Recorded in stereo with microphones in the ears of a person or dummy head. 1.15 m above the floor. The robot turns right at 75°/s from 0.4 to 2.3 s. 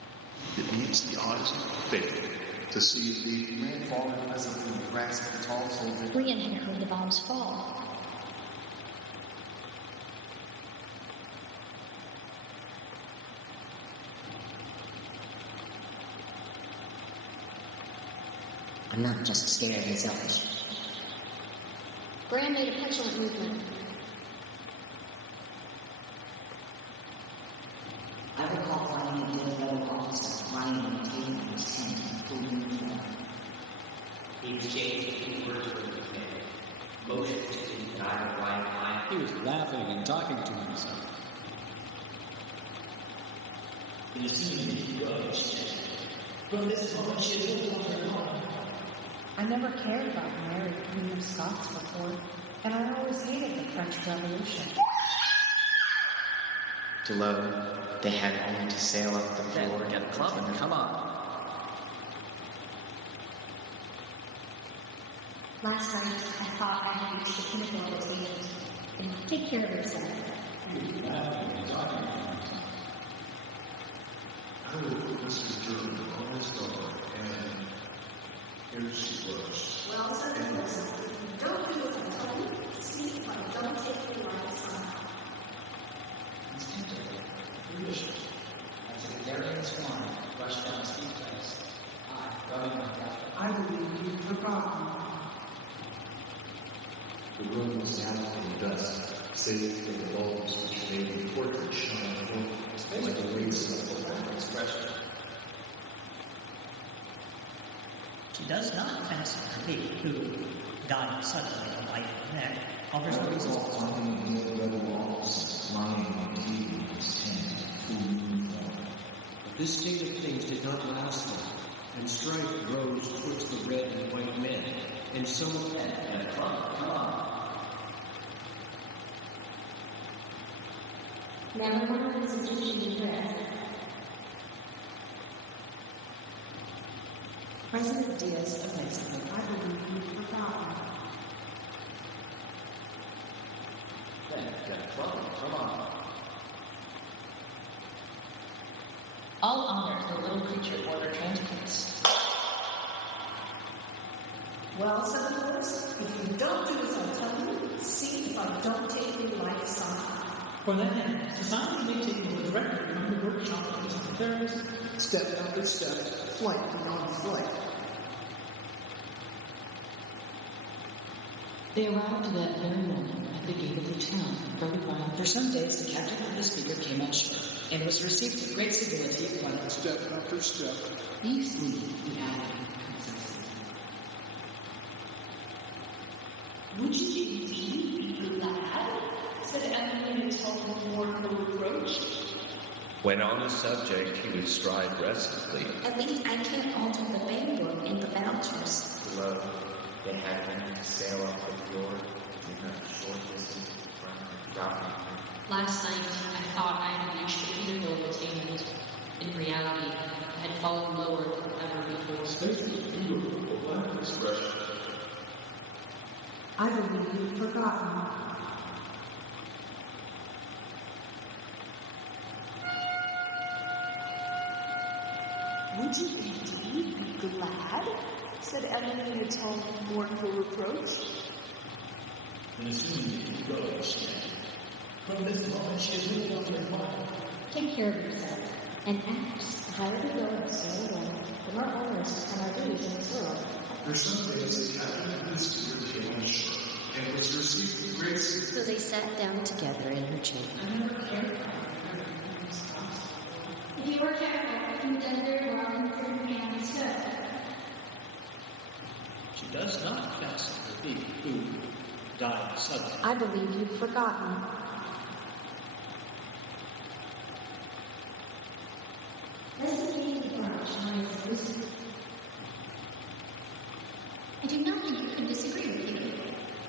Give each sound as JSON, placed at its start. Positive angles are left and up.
{"t": 0.6, "sound": "a man speaking", "azimuth_deg": -100, "distance_m": 0.8}
{"t": 3.5, "sound": "a man speaking", "side_deg": 20, "distance_m": 0.9}
{"t": 6.1, "sound": "a woman speaking", "side_deg": -40, "distance_m": 0.6}
{"t": 18.9, "sound": "a man speaking", "side_deg": 20, "distance_m": 0.6}
{"t": 22.3, "sound": "a woman speaking", "side_deg": 25, "distance_m": 0.7}
{"t": 28.4, "sound": "a man speaking", "side_deg": 50, "distance_m": 1.9}
{"t": 34.4, "sound": "a man speaking", "side_deg": 35, "distance_m": 2.0}
{"t": 39.1, "sound": "a man speaking", "side_deg": -25, "distance_m": 0.6}
{"t": 44.1, "sound": "a man speaking", "side_deg": 40, "distance_m": 2.0}
{"t": 49.4, "sound": "a woman speaking", "side_deg": -25, "distance_m": 0.6}
{"t": 54.8, "sound": "a baby crying", "side_deg": 15, "distance_m": 1.3}
{"t": 57.0, "sound": "a man speaking", "side_deg": 0, "distance_m": 0.8}
{"t": 59.5, "sound": "a man speaking", "side_deg": -60, "distance_m": 0.6}
{"t": 65.6, "sound": "a woman speaking", "side_deg": 20, "distance_m": 1.4}
{"t": 69.3, "sound": "a woman speaking", "side_deg": 30, "distance_m": 0.7}
{"t": 70.7, "sound": "a man speaking", "side_deg": 55, "distance_m": 1.8}
{"t": 74.6, "sound": "a man speaking", "side_deg": -10, "distance_m": 1.8}
{"t": 79.8, "sound": "a woman speaking", "side_deg": 65, "distance_m": 1.8}
{"t": 86.5, "sound": "a man speaking", "side_deg": 0, "distance_m": 2.0}
{"t": 93.4, "sound": "a woman speaking", "side_deg": 80, "distance_m": 2.0}
{"t": 97.4, "sound": "a man speaking", "side_deg": 55, "distance_m": 1.2}
{"t": 102.8, "sound": "a man speaking", "side_deg": -5, "distance_m": 2.0}
{"t": 108.3, "sound": "a man speaking", "side_deg": -40, "distance_m": 0.8}
{"t": 113.1, "sound": "a man speaking", "side_deg": 60, "distance_m": 1.0}
{"t": 119.5, "sound": "a man speaking", "side_deg": 60, "distance_m": 0.6}
{"t": 125.7, "sound": "a man speaking", "side_deg": 40, "distance_m": 1.8}
{"t": 131.5, "sound": "a woman speaking", "side_deg": 10, "distance_m": 2.0}
{"t": 137.7, "sound": "a woman speaking", "side_deg": -45, "distance_m": 1.1}
{"t": 139.3, "sound": "a woman speaking", "side_deg": 60, "distance_m": 0.6}
{"t": 144.3, "sound": "a man speaking", "side_deg": 20, "distance_m": 0.8}
{"t": 149.4, "sound": "a woman speaking", "side_deg": 25, "distance_m": 1.0}
{"t": 152.0, "sound": "a clap", "side_deg": 65, "distance_m": 2.5}
{"t": 154.8, "sound": "a woman speaking", "side_deg": 45, "distance_m": 1.5}
{"t": 160.7, "sound": "a man speaking", "side_deg": 35, "distance_m": 1.6}
{"t": 165.0, "sound": "a woman speaking", "side_deg": 15, "distance_m": 0.9}
{"t": 171.8, "sound": "a woman speaking", "side_deg": 35, "distance_m": 0.9}
{"t": 175.2, "sound": "a man speaking", "side_deg": 30, "distance_m": 0.8}
{"t": 179.7, "sound": "a woman speaking", "side_deg": -20, "distance_m": 0.5}
{"t": 181.2, "sound": "a man speaking", "side_deg": 5, "distance_m": 1.4}
{"t": 186.7, "sound": "a woman speaking", "side_deg": 35, "distance_m": 2.0}
{"t": 193.0, "sound": "a man speaking", "side_deg": -40, "distance_m": 0.6}
{"t": 195.8, "sound": "a woman speaking", "side_deg": -60, "distance_m": 1.1}
{"t": 199.0, "sound": "a man speaking", "side_deg": -10, "distance_m": 0.8}
{"t": 205.5, "sound": "a woman speaking", "side_deg": 0, "distance_m": 1.8}
{"t": 212.2, "sound": "a man speaking", "side_deg": 45, "distance_m": 2.0}
{"t": 216.6, "sound": "a woman speaking", "side_deg": 80, "distance_m": 0.8}
{"t": 222.6, "sound": "a trumpet", "side_deg": -30, "distance_m": 1.5}
{"t": 225.7, "sound": "a woman speaking", "side_deg": 20, "distance_m": 0.6}
{"t": 232.6, "sound": "a man speaking", "side_deg": 70, "distance_m": 1.6}
{"t": 237.5, "sound": "a woman speaking", "side_deg": 30, "distance_m": 1.0}
{"t": 239.7, "sound": "a woman speaking", "side_deg": 25, "distance_m": 0.7}
{"t": 243.8, "sound": "a man speaking", "side_deg": 70, "distance_m": 2.5}
{"t": 248.6, "sound": "a woman speaking", "side_deg": -40, "distance_m": 0.5}
{"t": 250.6, "sound": "a woman speaking", "side_deg": 60, "distance_m": 2.5}
{"t": 253.8, "sound": "a woman speaking", "side_deg": 50, "distance_m": 2.5}
{"t": 259.4, "sound": "a man speaking", "side_deg": 30, "distance_m": 0.7}
{"t": 263.0, "sound": "a woman speaking", "side_deg": -25, "distance_m": 0.5}
{"t": 269.6, "sound": "a woman speaking", "side_deg": 55, "distance_m": 2.5}
{"t": 274.4, "sound": "a woman speaking", "side_deg": -70, "distance_m": 1.1}